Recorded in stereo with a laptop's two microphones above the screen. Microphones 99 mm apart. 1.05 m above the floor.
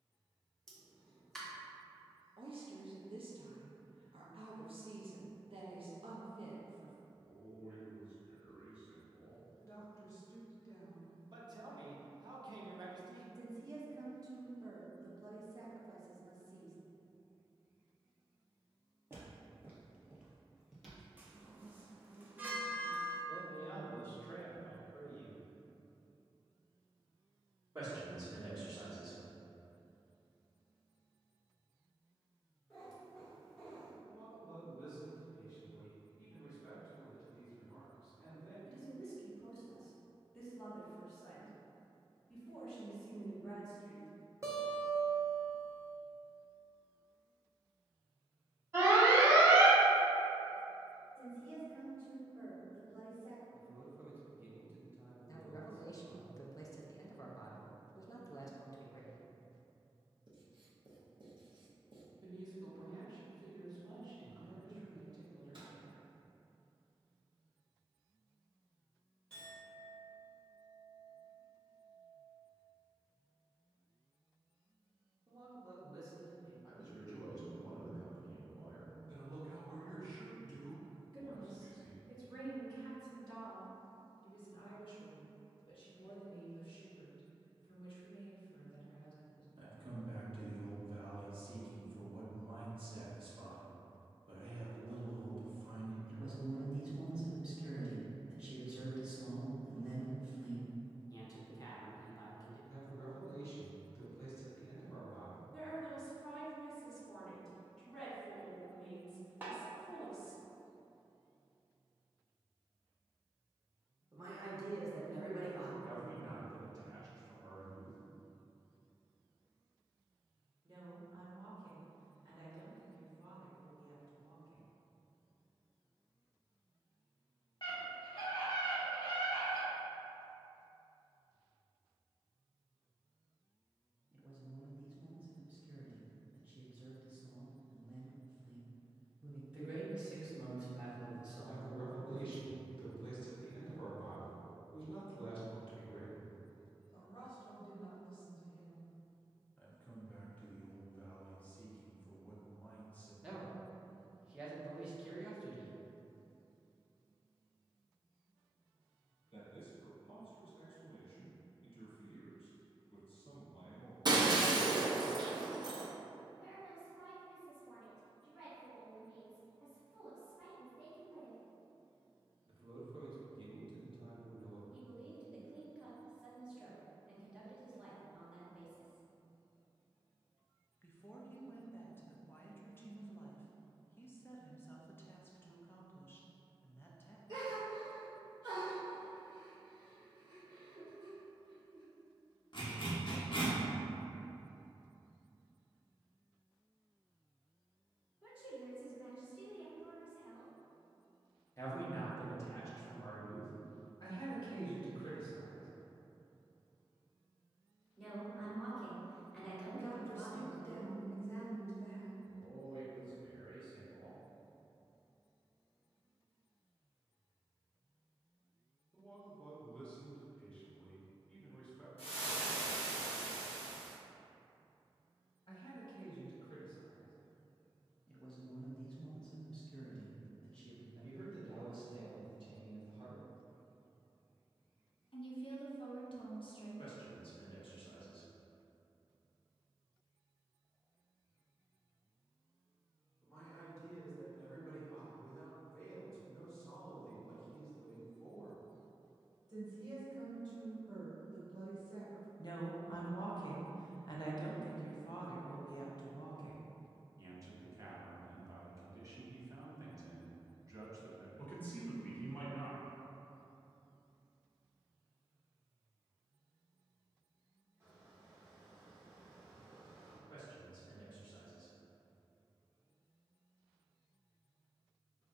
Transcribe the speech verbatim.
Oysters at this time are out of season, that is, unfit for... Oh, it was very simple. Doctor stooped down. But tell me, how came your majesty? Since he has come to earth, the bloody sacrifices must cease. Let me out of this trap, I pray you. Questions and exercises. Listen patiently, even respectfully to these remarks, and then... It is a risky process, this love at first sight. Before she has seen him in Bradstreet. Since he has come to earth, the bloody sacrifice... From its beginning to the time of... Now the revelation that took place at the end of our Bible was not the last one to be written. The musical branch figures much in Irish romantic literature. Well, listen to me. I was rejoiced when one of the company inquired. Better look out where you're shooting to. Goodness, it's raining cats and dogs. It is an Irish woman, but she bore the name of Schubert, from which we may infer that her husband was... I've come back to the old valley seeking for what might satisfy, but I have little hope of finding. It was in one of these moments of obscurity that she observed a small and lambent flame, answered the cavern and lighted it. Now the revelation that took place at the end of our Bible. There are those five misses ornate, dreadful old maids, so full of... But my idea is that everybody ought... Have we not been attached from our youth? No, I'm walking, and I don't think your father will be up to walking. It was in one of these moments of obscurity that she observed a small and lambent flame moving. The great six months battle of the soul. Now the revelation that took place at the end of our Bible was not the last one to be written. But Rostrow did not listen to him. I've come back to the old valley seeking for what might say... No, he has a boyish curiosity. That this preposterous explanation interferes with some of my own. There are those five misses ornate, dreadful old maids, as full of spite as they can live. The flowed from its beginning to the time of Noah. He believed in the clean-cut, sudden stroke, and conducted his life upon that basis. Before he went back to the quiet routine of life, he set himself a task to accomplish, and that task... What cheers, His Majesty the Emperor is held? Have we not been attached from our youth? I had occasion to criticize. No, I'm walking, and I don't think your father will be... down and examined the hand. Oh, it was very simple. The Wogglebug listened patiently, even respectfully. I had occasion to criticize. It was in one of these moments of obscurity that she remembered... Have you heard the dullest knell of the taming of the heart? And you feel the forward tone straight? Questions and exercises. My idea is that everybody ought, without fail, to know solemnly what he is living for. Since he has come to earth, the bloody sacrifice... No, I'm walking, and I don't think your father will be up to walking. Answered the cavern, and by the condition he found things in, judged that... Well, conceivably, he might not. Questions and exercises.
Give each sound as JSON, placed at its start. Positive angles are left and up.
{"t": 0.7, "sound": "a pop", "side_deg": 5, "distance_m": 0.7}
{"t": 2.4, "sound": "a woman speaking", "side_deg": -65, "distance_m": 0.7}
{"t": 7.1, "sound": "a man speaking", "side_deg": -10, "distance_m": 1.2}
{"t": 9.6, "sound": "a woman speaking", "side_deg": 30, "distance_m": 1.2}
{"t": 11.3, "sound": "a man speaking", "side_deg": -45, "distance_m": 0.5}
{"t": 13.3, "sound": "a woman speaking", "side_deg": -40, "distance_m": 0.7}
{"t": 19.1, "sound": "footsteps", "side_deg": -25, "distance_m": 1.1}
{"t": 21.2, "sound": "a chime", "side_deg": -20, "distance_m": 0.7}
{"t": 23.3, "sound": "a man speaking", "side_deg": 20, "distance_m": 1.2}
{"t": 27.8, "sound": "a man speaking", "side_deg": -40, "distance_m": 1.0}
{"t": 32.7, "sound": "a cat meowing", "side_deg": 5, "distance_m": 1.6}
{"t": 34.0, "sound": "a man speaking", "side_deg": -10, "distance_m": 1.7}
{"t": 38.6, "sound": "a woman speaking", "side_deg": 5, "distance_m": 1.6}
{"t": 44.4, "sound": "a guitar", "side_deg": -30, "distance_m": 0.6}
{"t": 48.7, "sound": "an alarm", "side_deg": -30, "distance_m": 1.6}
{"t": 51.1, "sound": "a woman speaking", "side_deg": -35, "distance_m": 1.8}
{"t": 53.5, "sound": "a man speaking", "side_deg": -20, "distance_m": 0.5}
{"t": 55.3, "sound": "a man speaking", "side_deg": 35, "distance_m": 0.6}
{"t": 60.3, "sound": "writing", "side_deg": -55, "distance_m": 0.6}
{"t": 62.2, "sound": "a woman speaking", "side_deg": -45, "distance_m": 0.8}
{"t": 65.5, "sound": "a microwave", "side_deg": -50, "distance_m": 0.9}
{"t": 69.3, "sound": "a clink", "side_deg": 10, "distance_m": 1.7}
{"t": 75.3, "sound": "a man speaking", "side_deg": -40, "distance_m": 0.9}
{"t": 76.6, "sound": "a man speaking", "side_deg": -40, "distance_m": 1.7}
{"t": 79.1, "sound": "a man speaking", "side_deg": -45, "distance_m": 1.6}
{"t": 81.1, "sound": "a woman speaking", "side_deg": -50, "distance_m": 1.9}
{"t": 84.2, "sound": "a woman speaking", "side_deg": 60, "distance_m": 1.0}
{"t": 89.6, "sound": "a man speaking", "side_deg": -60, "distance_m": 0.9}
{"t": 96.1, "sound": "a man speaking", "side_deg": -10, "distance_m": 1.8}
{"t": 101.1, "sound": "a man speaking", "side_deg": 35, "distance_m": 0.6}
{"t": 102.7, "sound": "a man speaking", "side_deg": 25, "distance_m": 0.9}
{"t": 105.5, "sound": "a woman speaking", "side_deg": 0, "distance_m": 0.8}
{"t": 109.4, "sound": "a snare drum", "side_deg": -20, "distance_m": 0.5}
{"t": 114.1, "sound": "a man speaking", "side_deg": -30, "distance_m": 0.8}
{"t": 115.8, "sound": "a man speaking", "side_deg": -35, "distance_m": 1.0}
{"t": 120.6, "sound": "a woman speaking", "side_deg": -45, "distance_m": 1.6}
{"t": 127.6, "sound": "a scream", "side_deg": 50, "distance_m": 0.6}
{"t": 134.1, "sound": "a man speaking", "side_deg": -15, "distance_m": 0.5}
{"t": 139.5, "sound": "a man speaking", "side_deg": -10, "distance_m": 1.8}
{"t": 141.5, "sound": "a man speaking", "side_deg": 60, "distance_m": 1.0}
{"t": 146.9, "sound": "a woman speaking", "side_deg": 60, "distance_m": 1.1}
{"t": 149.6, "sound": "a man speaking", "side_deg": 15, "distance_m": 0.6}
{"t": 153.2, "sound": "a man speaking", "side_deg": -10, "distance_m": 0.9}
{"t": 159.3, "sound": "a man speaking", "side_deg": 70, "distance_m": 1.2}
{"t": 164.1, "sound": "breaking glass", "side_deg": -45, "distance_m": 0.5}
{"t": 166.4, "sound": "a woman speaking", "side_deg": -10, "distance_m": 1.2}
{"t": 172.5, "sound": "a man speaking", "side_deg": -60, "distance_m": 0.9}
{"t": 174.7, "sound": "a woman speaking", "side_deg": -10, "distance_m": 0.7}
{"t": 180.8, "sound": "a woman speaking", "side_deg": 20, "distance_m": 0.6}
{"t": 187.3, "sound": "a gasp", "side_deg": -45, "distance_m": 1.3}
{"t": 192.5, "sound": "a zipper", "side_deg": 55, "distance_m": 0.9}
{"t": 198.2, "sound": "a woman speaking", "side_deg": -15, "distance_m": 2.0}
{"t": 201.6, "sound": "a man speaking", "side_deg": 30, "distance_m": 0.8}
{"t": 204.0, "sound": "a man speaking", "side_deg": 55, "distance_m": 1.3}
{"t": 208.0, "sound": "a woman speaking", "side_deg": 5, "distance_m": 1.9}
{"t": 209.7, "sound": "a woman speaking", "side_deg": 25, "distance_m": 1.2}
{"t": 212.2, "sound": "a man speaking", "side_deg": -55, "distance_m": 1.5}
{"t": 218.9, "sound": "a man speaking", "side_deg": 10, "distance_m": 0.8}
{"t": 222.0, "sound": "frying", "side_deg": 85, "distance_m": 0.8}
{"t": 225.5, "sound": "a man speaking", "side_deg": 55, "distance_m": 1.1}
{"t": 228.1, "sound": "a man speaking", "side_deg": 10, "distance_m": 0.8}
{"t": 230.9, "sound": "a man speaking", "side_deg": -60, "distance_m": 1.5}
{"t": 235.1, "sound": "a woman speaking", "side_deg": 60, "distance_m": 0.6}
{"t": 236.8, "sound": "a man speaking", "side_deg": 65, "distance_m": 1.0}
{"t": 243.2, "sound": "a man speaking", "side_deg": 5, "distance_m": 1.6}
{"t": 249.5, "sound": "a woman speaking", "side_deg": -45, "distance_m": 1.0}
{"t": 252.4, "sound": "a woman speaking", "side_deg": 45, "distance_m": 0.5}
{"t": 257.2, "sound": "a man speaking", "side_deg": -35, "distance_m": 0.9}
{"t": 261.4, "sound": "a man speaking", "side_deg": 15, "distance_m": 0.8}
{"t": 267.8, "sound": "a squeak", "side_deg": -25, "distance_m": 0.8}
{"t": 270.3, "sound": "a man speaking", "side_deg": 45, "distance_m": 1.0}